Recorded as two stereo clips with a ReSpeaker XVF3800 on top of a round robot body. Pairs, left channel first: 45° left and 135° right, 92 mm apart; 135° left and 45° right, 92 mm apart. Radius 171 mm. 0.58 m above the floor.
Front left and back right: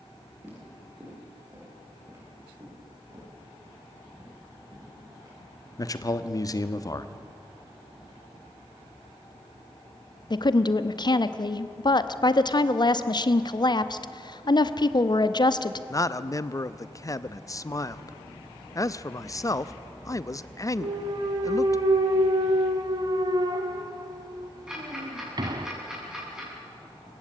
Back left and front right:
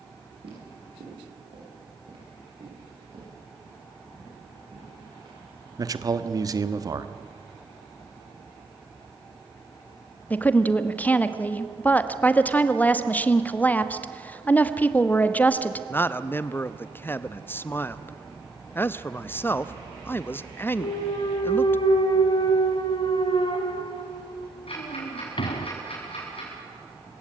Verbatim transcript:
Metropolitan Museum of Art. They couldn't do it mechanically, but by the time the last machine collapsed, enough people were adjusted. Not a member of the cabinet smiled. As for myself, I was angry and looked...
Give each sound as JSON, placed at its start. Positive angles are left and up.
{"t": 0.4, "sound": "footsteps", "azimuth_deg": -65, "distance_m": 8.5}
{"t": 5.8, "sound": "a man speaking", "azimuth_deg": 0, "distance_m": 1.2}
{"t": 10.3, "sound": "a woman speaking", "azimuth_deg": 65, "distance_m": 1.2}
{"t": 15.9, "sound": "a man speaking", "azimuth_deg": 80, "distance_m": 0.9}
{"t": 20.8, "sound": "a clunk", "azimuth_deg": 175, "distance_m": 1.0}
{"t": 24.7, "sound": "ticking", "azimuth_deg": 140, "distance_m": 8.0}